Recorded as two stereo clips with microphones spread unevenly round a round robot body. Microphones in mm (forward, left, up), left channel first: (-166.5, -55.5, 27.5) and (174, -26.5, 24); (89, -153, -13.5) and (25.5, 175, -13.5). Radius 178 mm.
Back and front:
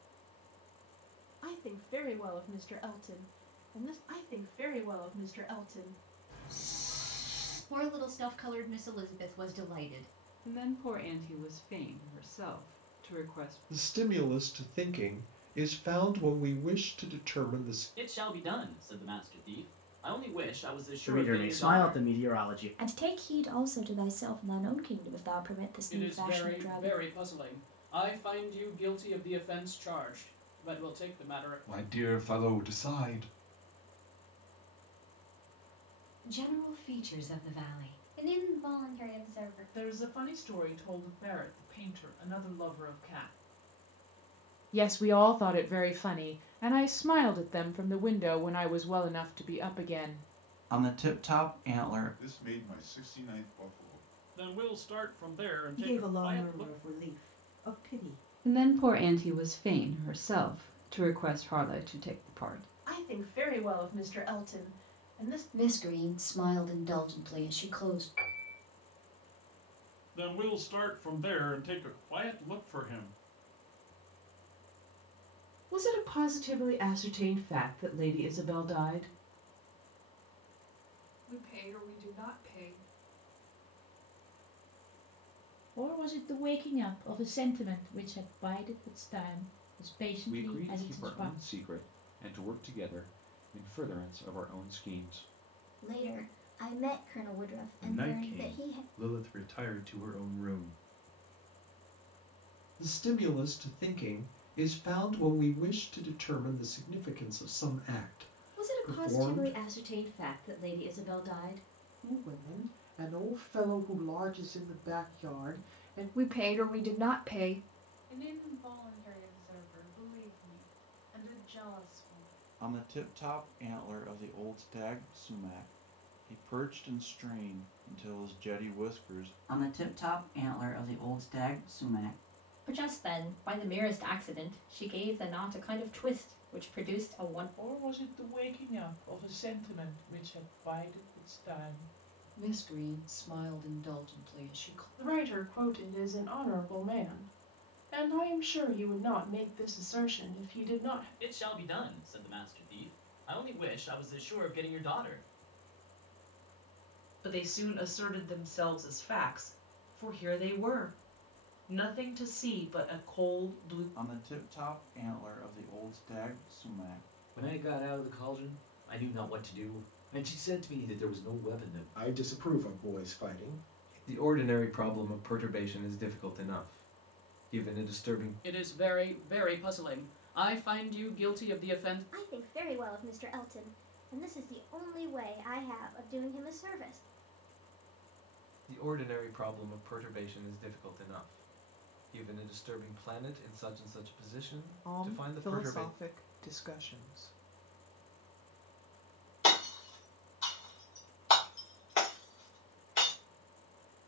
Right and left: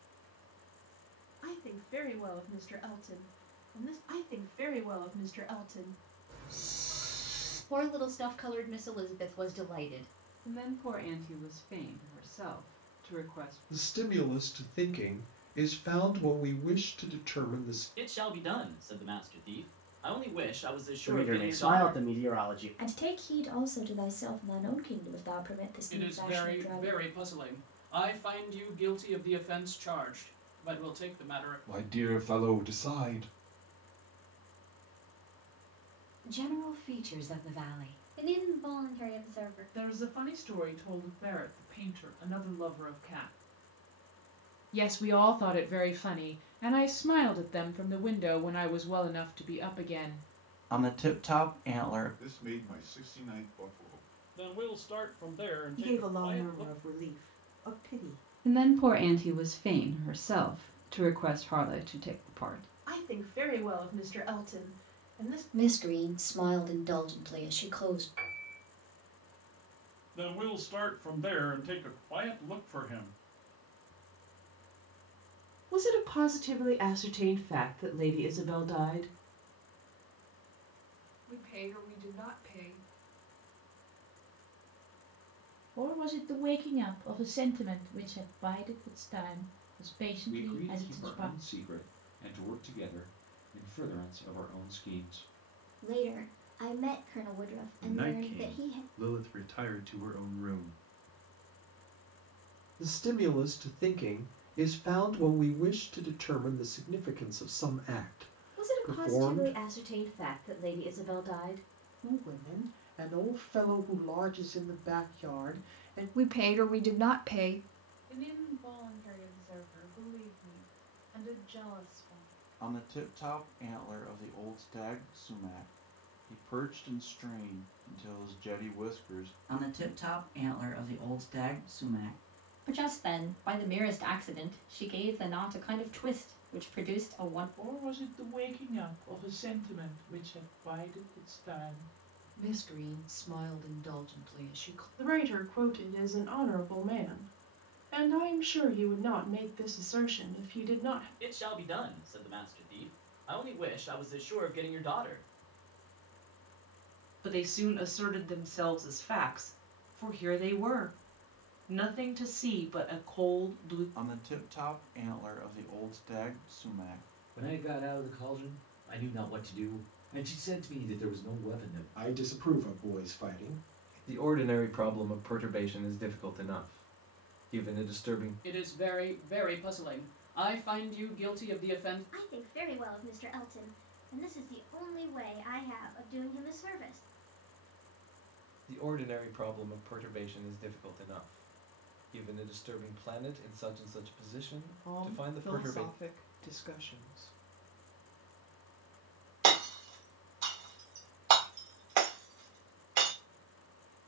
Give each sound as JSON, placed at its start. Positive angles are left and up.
{"t": 1.4, "sound": "a woman speaking", "azimuth_deg": -110, "distance_m": 0.7}
{"t": 4.1, "sound": "a woman speaking", "azimuth_deg": 75, "distance_m": 1.5}
{"t": 6.3, "sound": "a hiss", "azimuth_deg": 165, "distance_m": 1.8}
{"t": 7.7, "sound": "a woman speaking", "azimuth_deg": 15, "distance_m": 0.9}
{"t": 10.4, "sound": "a woman speaking", "azimuth_deg": -165, "distance_m": 1.0}
{"t": 13.7, "sound": "a man speaking", "azimuth_deg": -45, "distance_m": 0.8}
{"t": 18.0, "sound": "a man speaking", "azimuth_deg": 80, "distance_m": 1.4}
{"t": 21.1, "sound": "a man speaking", "azimuth_deg": -145, "distance_m": 0.5}
{"t": 22.8, "sound": "a woman speaking", "azimuth_deg": -35, "distance_m": 0.7}
{"t": 25.9, "sound": "a woman speaking", "azimuth_deg": 135, "distance_m": 1.3}
{"t": 31.7, "sound": "a man speaking", "azimuth_deg": 175, "distance_m": 1.3}
{"t": 36.2, "sound": "a woman speaking", "azimuth_deg": 175, "distance_m": 1.7}
{"t": 38.2, "sound": "a woman speaking", "azimuth_deg": 155, "distance_m": 1.7}
{"t": 39.7, "sound": "a woman speaking", "azimuth_deg": 155, "distance_m": 1.5}
{"t": 44.7, "sound": "a woman speaking", "azimuth_deg": -100, "distance_m": 0.5}
{"t": 50.7, "sound": "a man speaking", "azimuth_deg": 5, "distance_m": 0.8}
{"t": 52.2, "sound": "a man speaking", "azimuth_deg": -175, "distance_m": 1.5}
{"t": 54.4, "sound": "a man speaking", "azimuth_deg": -10, "distance_m": 0.6}
{"t": 55.8, "sound": "a woman speaking", "azimuth_deg": 145, "distance_m": 1.3}
{"t": 58.5, "sound": "a woman speaking", "azimuth_deg": 55, "distance_m": 0.5}
{"t": 62.9, "sound": "a woman speaking", "azimuth_deg": 180, "distance_m": 1.9}
{"t": 65.5, "sound": "a woman speaking", "azimuth_deg": 110, "distance_m": 1.4}
{"t": 68.2, "sound": "a piano", "azimuth_deg": 145, "distance_m": 2.0}
{"t": 70.2, "sound": "a man speaking", "azimuth_deg": -170, "distance_m": 1.3}
{"t": 75.7, "sound": "a woman speaking", "azimuth_deg": 55, "distance_m": 0.8}
{"t": 81.3, "sound": "a woman speaking", "azimuth_deg": 145, "distance_m": 2.0}
{"t": 85.8, "sound": "a woman speaking", "azimuth_deg": 140, "distance_m": 0.6}
{"t": 90.3, "sound": "a man speaking", "azimuth_deg": -95, "distance_m": 0.7}
{"t": 95.8, "sound": "a woman speaking", "azimuth_deg": 140, "distance_m": 0.9}
{"t": 97.8, "sound": "a man speaking", "azimuth_deg": 95, "distance_m": 0.9}
{"t": 102.8, "sound": "a man speaking", "azimuth_deg": 175, "distance_m": 1.6}
{"t": 108.6, "sound": "a woman speaking", "azimuth_deg": -150, "distance_m": 1.8}
{"t": 112.0, "sound": "a woman speaking", "azimuth_deg": 55, "distance_m": 1.1}
{"t": 116.2, "sound": "a woman speaking", "azimuth_deg": 90, "distance_m": 0.5}
{"t": 118.1, "sound": "a woman speaking", "azimuth_deg": -175, "distance_m": 1.9}
{"t": 122.6, "sound": "a man speaking", "azimuth_deg": -20, "distance_m": 0.6}
{"t": 129.5, "sound": "a man speaking", "azimuth_deg": 165, "distance_m": 2.0}
{"t": 132.7, "sound": "a woman speaking", "azimuth_deg": 90, "distance_m": 1.4}
{"t": 137.6, "sound": "a woman speaking", "azimuth_deg": 170, "distance_m": 1.5}
{"t": 142.4, "sound": "a woman speaking", "azimuth_deg": -165, "distance_m": 2.0}
{"t": 145.0, "sound": "a woman speaking", "azimuth_deg": 140, "distance_m": 1.6}
{"t": 151.2, "sound": "a man speaking", "azimuth_deg": 170, "distance_m": 1.7}
{"t": 157.2, "sound": "a woman speaking", "azimuth_deg": 135, "distance_m": 1.9}
{"t": 163.9, "sound": "a man speaking", "azimuth_deg": 105, "distance_m": 0.8}
{"t": 167.4, "sound": "a man speaking", "azimuth_deg": -145, "distance_m": 1.2}
{"t": 171.9, "sound": "a man speaking", "azimuth_deg": -170, "distance_m": 2.0}
{"t": 174.1, "sound": "a man speaking", "azimuth_deg": -175, "distance_m": 1.0}
{"t": 178.4, "sound": "a woman speaking", "azimuth_deg": -140, "distance_m": 0.9}
{"t": 182.1, "sound": "a woman speaking", "azimuth_deg": -65, "distance_m": 0.8}
{"t": 188.7, "sound": "a man speaking", "azimuth_deg": 35, "distance_m": 0.8}
{"t": 194.8, "sound": "a woman speaking", "azimuth_deg": -105, "distance_m": 0.5}
{"t": 199.4, "sound": "hammering", "azimuth_deg": 125, "distance_m": 1.3}